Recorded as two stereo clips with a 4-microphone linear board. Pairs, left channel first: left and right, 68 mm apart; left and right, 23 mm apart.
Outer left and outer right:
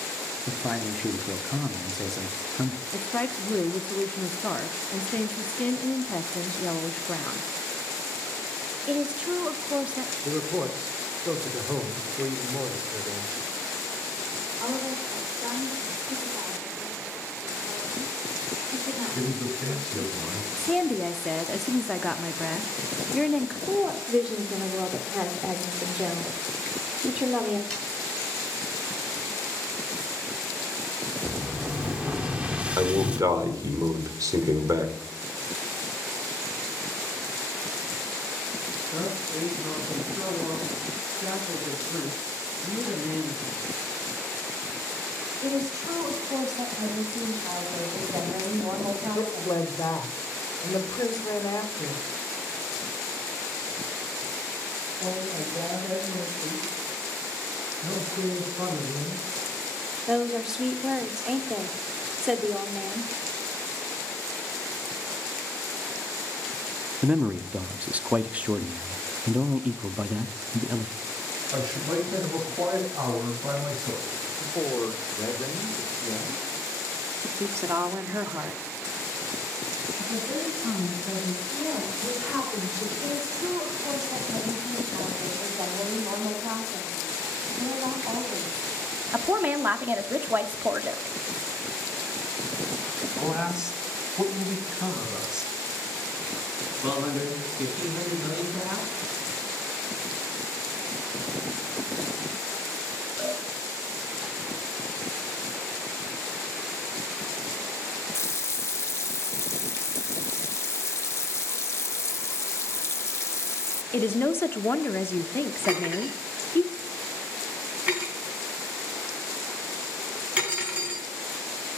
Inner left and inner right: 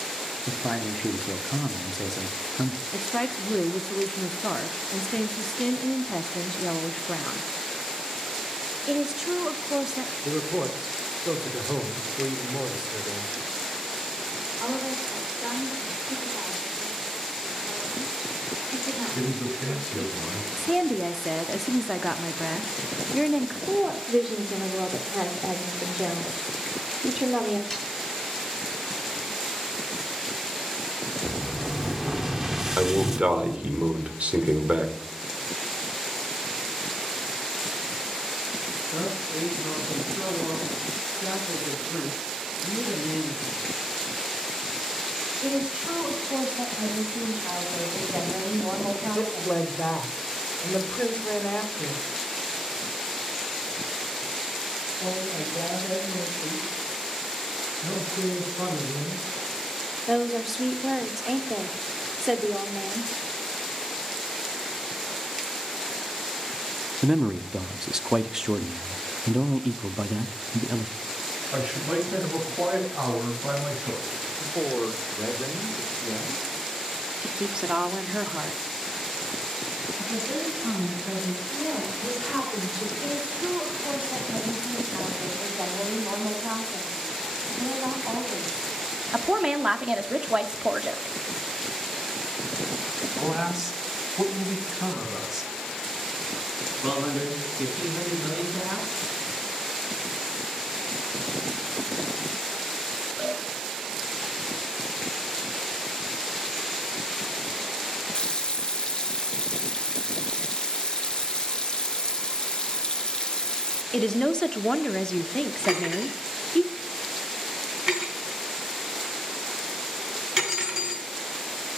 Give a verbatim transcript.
If finally she would feel calm and say some hungry. It's bright blue with solution of starch and stains her skin and intestines yellowish brown. It is true, of course, that... The reports, closer to home, were even more disturbing. All of us have done supervised. It was a fancy one. Sandy, I said, as soon as I got my breath. Your name... There are visions in a world that has Agnes and Joan. Future Lumia. I won't die, he moaned, sinking back. It is true, of course, that I was doing houses and then normal health fled back, and the prince ran after it. Oh, my God, that's mercy. No serious fun again. Those are sweet words, ain't they? Said the old man. The memory of dogs is quite extraordinary, and only equaled by that of the elephant. I should like to have a quiet hour by myself. For reverend, yeah. She keeps it all in her heart. At the third time, yes, what happened to it is true, of course, that everything houses is generally normal process. They're not always. A poor man laughing at his rich wife's poor joke. Alas, what will become of us? twelve hundred, fifteen hundred million, perhaps? It is no such wonder as you think, said Mary. You...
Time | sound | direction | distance
0.5 | a man speaking | centre (ahead or behind) | 1.0 m
2.9 | a woman speaking | 20° left (ahead or behind) | 0.7 m
8.9 | a woman speaking | 20° right (ahead or behind) | 0.8 m
10.2 | a man speaking | 15° right (ahead or behind) | 1.7 m
14.6 | a woman speaking | 45° right (ahead or behind) | 2.5 m
19.1 | a man speaking | centre (ahead or behind) | 8 m
20.6 | a woman speaking | centre (ahead or behind) | 0.6 m
23.7 | a woman speaking | 15° right (ahead or behind) | 1.1 m
27.7 | sawing | centre (ahead or behind) | 6.5 m
31.2 | an explosion | 15° right (ahead or behind) | 1.1 m
32.8 | a man speaking | 60° right (ahead or behind) | 1.9 m
38.9 | a man speaking | 20° right (ahead or behind) | 7.5 m
45.4 | a woman speaking | 60° right (ahead or behind) | 4 m
49.1 | a woman speaking | 55° left (ahead or behind) | 1.4 m
55.0 | a woman speaking | 5° right (ahead or behind) | 9.5 m
57.8 | a man speaking | 35° right (ahead or behind) | 4.5 m
60.1 | a woman speaking | 10° right (ahead or behind) | 1.0 m
67.0 | a man speaking | 20° right (ahead or behind) | 0.6 m
71.5 | a man speaking | 80° right | 3 m
74.4 | a man speaking | 25° left (ahead or behind) | 1.2 m
77.2 | a woman speaking | 40° right (ahead or behind) | 0.9 m
80.0 | a woman speaking | 25° right (ahead or behind) | 6.5 m
81.5 | a woman speaking | centre (ahead or behind) | 8.5 m
83.0 | a woman speaking | 70° right (ahead or behind) | 4 m
89.1 | a woman speaking | 30° right (ahead or behind) | 1.0 m
93.2 | a man speaking | 10° right (ahead or behind) | 3 m
96.8 | a man speaking | 15° right (ahead or behind) | 6 m
103.2 | a cowbell | 5° left (ahead or behind) | 4.5 m
108.1 | a running tap | 40° left (ahead or behind) | 0.6 m
113.9 | a woman speaking | 35° left (ahead or behind) | 0.8 m
115.6 | cutlery clinking | 25° right (ahead or behind) | 3 m